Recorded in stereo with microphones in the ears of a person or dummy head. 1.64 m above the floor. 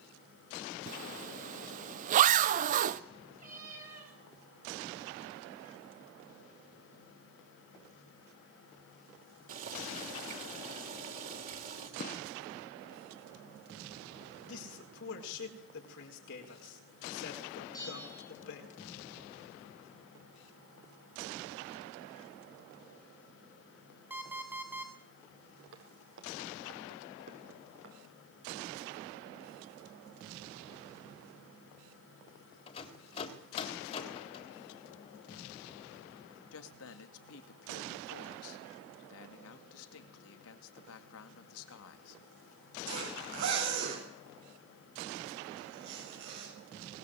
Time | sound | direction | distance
0.9 | a zipper | 45° right (ahead or behind) | 0.8 m
3.4 | a cat meowing | 45° right (ahead or behind) | 5 m
9.5 | boiling | 45° right (ahead or behind) | 4 m
12.0 | a gunshot | 45° left (ahead or behind) | 2 m
14.5 | a man speaking | 70° left (ahead or behind) | 5 m
17.7 | a bell | 20° left (ahead or behind) | 6 m
24.1 | an alarm clock | 10° right (ahead or behind) | 3.5 m
25.7 | footsteps | 65° right (ahead or behind) | 4.5 m
32.7 | a rattle | 35° left (ahead or behind) | 3.5 m
36.5 | a man speaking | 75° left (ahead or behind) | 2.5 m
42.9 | a zipper | 65° right (ahead or behind) | 8 m